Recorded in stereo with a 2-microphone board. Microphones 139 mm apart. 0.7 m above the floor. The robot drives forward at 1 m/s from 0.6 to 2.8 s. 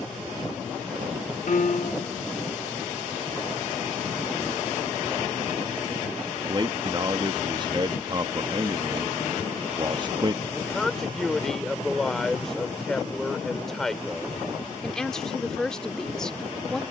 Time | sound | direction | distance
1.5 | a piano | 70° left (ahead or behind) | ?
6.5 | a man speaking | 35° right (ahead or behind) | ?
10.6 | a man speaking | centre (ahead or behind) | ?
14.8 | a woman speaking | 5° left (ahead or behind) | ?